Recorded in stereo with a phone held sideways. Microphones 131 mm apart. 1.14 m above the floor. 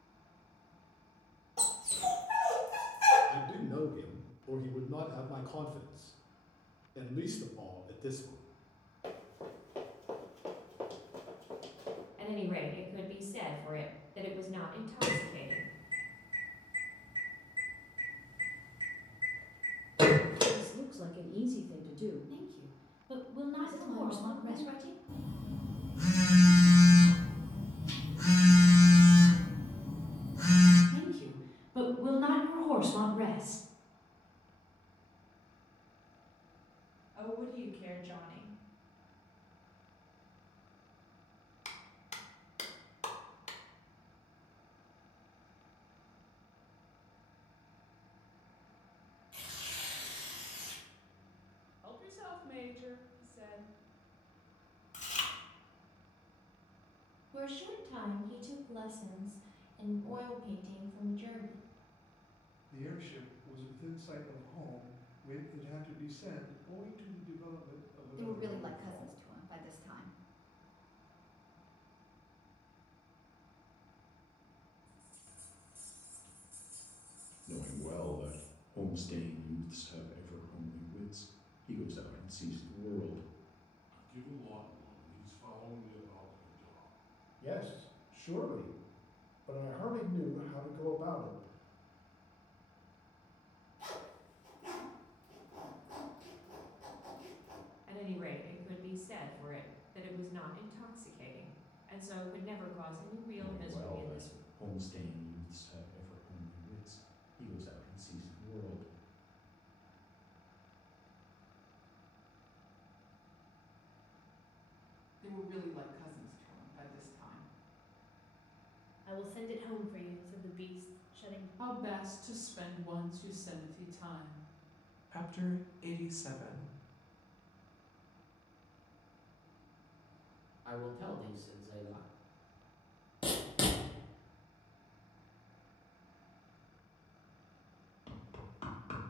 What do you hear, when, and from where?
1.6 s a dog barking: 55° right (ahead or behind), 1.5 m; by 3.2 s 55° left (ahead or behind), 1.1 m
3.3 s a man speaking: 30° left (ahead or behind), 0.6 m
9.0 s running footsteps: 30° left (ahead or behind), 1.3 m; by 12.1 s 35° right (ahead or behind), 1.7 m
12.2 s a woman speaking: 60° right (ahead or behind), 1.1 m
15.0 s an alarm: 35° right (ahead or behind), 0.6 m
20.5 s a woman speaking: 30° right (ahead or behind), 0.6 m
22.3 s a woman speaking: 40° right (ahead or behind), 0.7 m
23.6 s a woman speaking: 75° right (ahead or behind), 1.5 m
25.1 s a phone buzzing: 25° left (ahead or behind), 0.7 m
30.9 s a woman speaking: 25° right (ahead or behind), 1.8 m
37.1 s a woman speaking: 20° right (ahead or behind), 1.6 m
41.6 s a clap: 60° left (ahead or behind), 0.5 m
49.3 s tearing paper: 40° right (ahead or behind), 0.9 m
51.8 s a woman speaking: 15° right (ahead or behind), 0.7 m
54.9 s chewing: 65° left (ahead or behind), 0.6 m
57.3 s a woman speaking: 40° right (ahead or behind), 1.3 m
62.7 s a man speaking: 40° left (ahead or behind), 0.8 m
68.2 s a woman speaking: 35° right (ahead or behind), 0.6 m
74.9 s a bell: 15° right (ahead or behind), 0.6 m
77.5 s a man speaking: 75° left (ahead or behind), 0.7 m
83.9 s a man speaking: 50° right (ahead or behind), 1.7 m
87.4 s a man speaking: 65° left (ahead or behind), 0.7 m
93.8 s a zipper: 75° right (ahead or behind), 1.5 m
97.9 s a woman speaking: 10° right (ahead or behind), 0.9 m
103.4 s a man speaking: 25° left (ahead or behind), 1.0 m
115.2 s a woman speaking: 30° right (ahead or behind), 1.9 m
119.1 s a woman speaking: 55° left (ahead or behind), 0.7 m
121.6 s a woman speaking: 25° right (ahead or behind), 0.8 m
125.1 s a woman speaking: 20° left (ahead or behind), 0.6 m
130.7 s a man speaking: 55° right (ahead or behind), 1.3 m
133.2 s writing: 40° left (ahead or behind), 0.6 m
138.1 s knocking: 55° left (ahead or behind), 0.8 m